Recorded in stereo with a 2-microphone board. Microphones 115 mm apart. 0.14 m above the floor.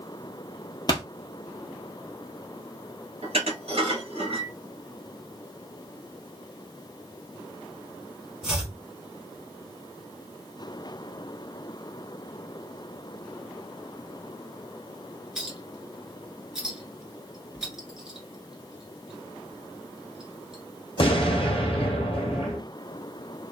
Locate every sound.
0.9 s a pop: 40° left (ahead or behind), 1.0 m
3.2 s dishes clattering: 55° right (ahead or behind), 1.5 m
8.4 s chopping: 5° right (ahead or behind), 1.7 m
15.4 s a clink: 5° right (ahead or behind), 1.5 m
21.0 s an explosion: 50° left (ahead or behind), 1.3 m